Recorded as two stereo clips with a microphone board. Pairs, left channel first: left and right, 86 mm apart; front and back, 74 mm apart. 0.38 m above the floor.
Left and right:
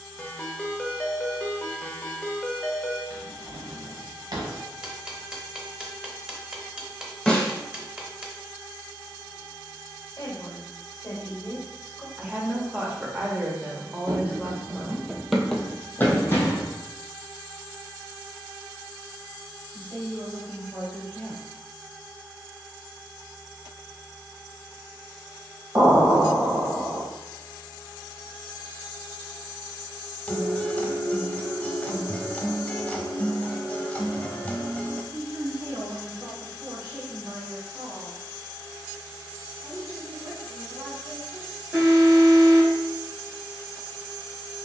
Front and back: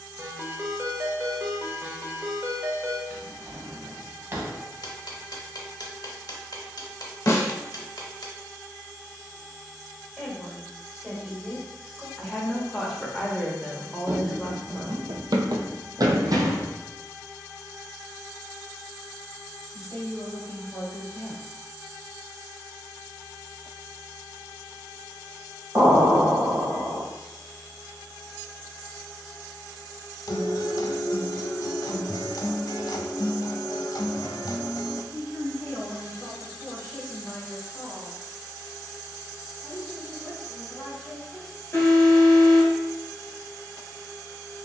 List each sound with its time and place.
0.2 s a ringtone: 150° left, 0.7 m
3.1 s a drawer: 120° right, 0.9 m
4.8 s ticking: 10° right, 0.7 m
7.3 s a snare drum: 15° left, 0.9 m
10.2 s a woman speaking: 105° left, 1.5 m
12.2 s a woman speaking: 90° right, 0.9 m
14.1 s running footsteps: 120° right, 0.7 m; by 16.7 s 145° left, 1.1 m
19.7 s a woman speaking: 35° left, 0.9 m
25.8 s an explosion: 140° right, 1.3 m
30.3 s a guitar: 20° left, 0.7 m
35.1 s a woman speaking: 115° right, 1.6 m
39.6 s a woman speaking: 75° right, 1.8 m
41.7 s an alarm: 55° right, 1.3 m